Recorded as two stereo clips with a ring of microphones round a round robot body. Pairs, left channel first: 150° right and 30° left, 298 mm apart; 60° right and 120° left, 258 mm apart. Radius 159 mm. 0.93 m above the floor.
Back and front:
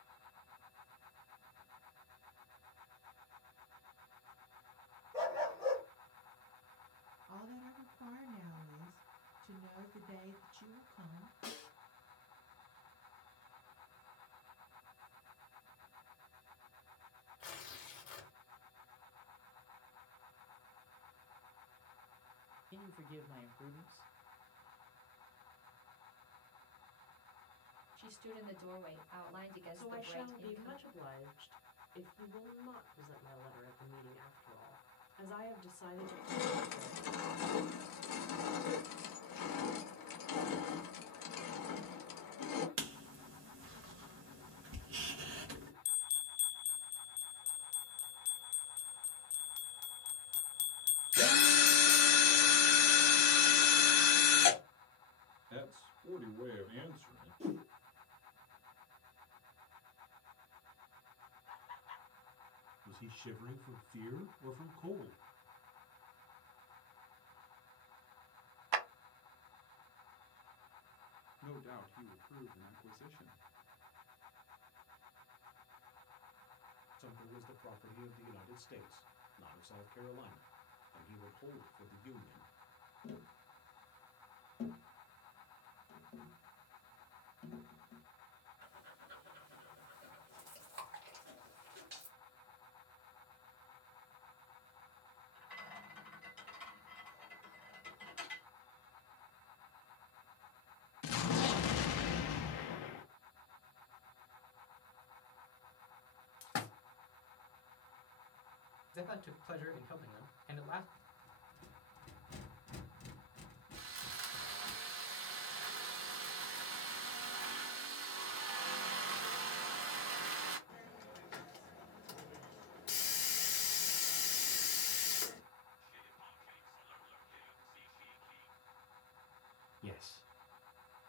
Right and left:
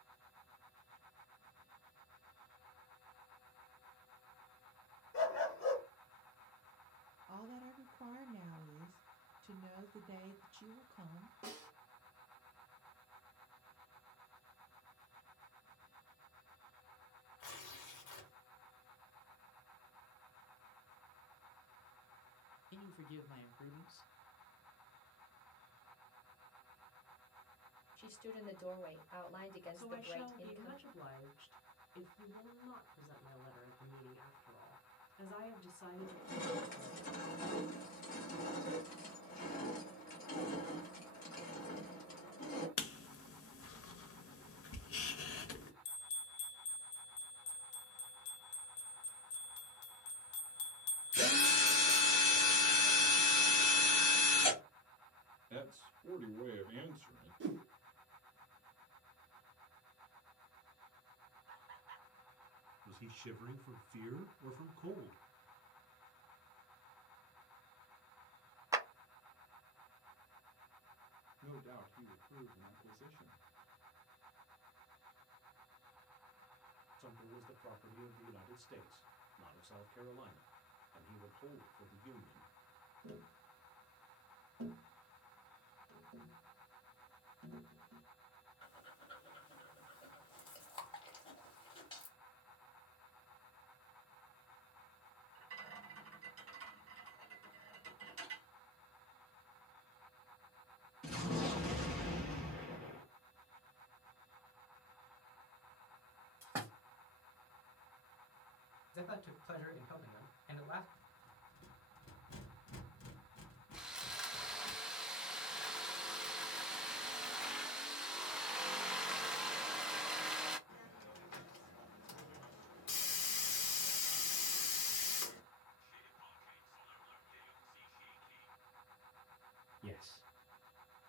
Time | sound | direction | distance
5.1 | a dog barking | 45° right | 0.8 m
7.3 | a woman speaking | 60° left | 0.5 m
11.4 | a snare drum | 160° right | 1.2 m
17.4 | tearing paper | 85° right | 1.0 m
22.7 | a man speaking | 50° right | 0.5 m
28.0 | a woman speaking | 20° left | 1.0 m
29.7 | a woman speaking | 95° right | 1.3 m
36.0 | crushing | 125° right | 0.8 m
42.8 | writing | 20° right | 0.7 m
45.9 | a bell | 110° right | 0.5 m
51.1 | a drill | 125° right | 1.1 m
55.5 | a man speaking | 65° left | 1.1 m
57.4 | a whoosh | 95° left | 0.8 m
61.5 | laughter | 145° left | 0.8 m
62.9 | a man speaking | 105° left | 1.4 m
68.7 | a clap | 40° left | 0.5 m
71.4 | a man speaking | 175° left | 0.7 m
77.0 | a man speaking | 150° right | 0.8 m
83.0 | tapping | 145° left | 1.0 m
88.6 | breathing | 5° right | 0.8 m
95.3 | a rattle | 115° left | 1.3 m
101.0 | an explosion | 150° right | 0.6 m
106.4 | a splash | 165° right | 0.6 m
108.9 | a man speaking | 95° right | 1.3 m
111.0 | a rattle | 85° right | 1.3 m
113.7 | sawing | 35° left | 0.6 m
120.7 | a hiss | 90° right | 0.9 m
125.8 | whispering | 80° right | 0.6 m
129.8 | a man speaking | 155° right | 1.4 m